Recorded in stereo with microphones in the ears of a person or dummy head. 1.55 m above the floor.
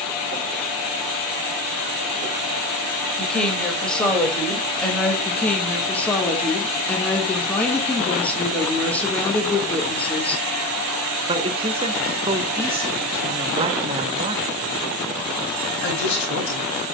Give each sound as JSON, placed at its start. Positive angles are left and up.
{"t": 3.2, "sound": "a woman speaking", "side_deg": 15, "distance_m": 2.5}
{"t": 5.2, "sound": "a woman speaking", "side_deg": 20, "distance_m": 1.7}
{"t": 11.3, "sound": "a man speaking", "side_deg": -30, "distance_m": 1.0}
{"t": 15.8, "sound": "a man speaking", "side_deg": 90, "distance_m": 3.5}